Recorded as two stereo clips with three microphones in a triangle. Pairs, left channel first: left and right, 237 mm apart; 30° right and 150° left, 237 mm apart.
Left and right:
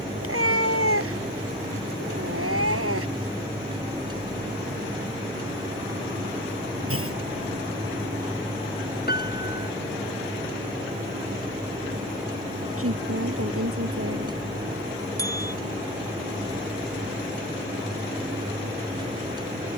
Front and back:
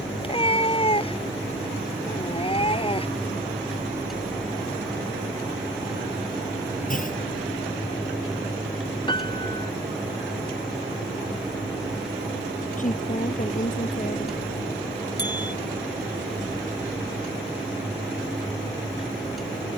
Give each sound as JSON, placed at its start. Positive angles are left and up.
{"t": 0.2, "sound": "a cat meowing", "azimuth_deg": -95}
{"t": 6.9, "sound": "a clunk", "azimuth_deg": -85}
{"t": 9.1, "sound": "a piano", "azimuth_deg": 40}
{"t": 12.8, "sound": "a woman speaking", "azimuth_deg": -85}
{"t": 15.2, "sound": "a bell", "azimuth_deg": 15}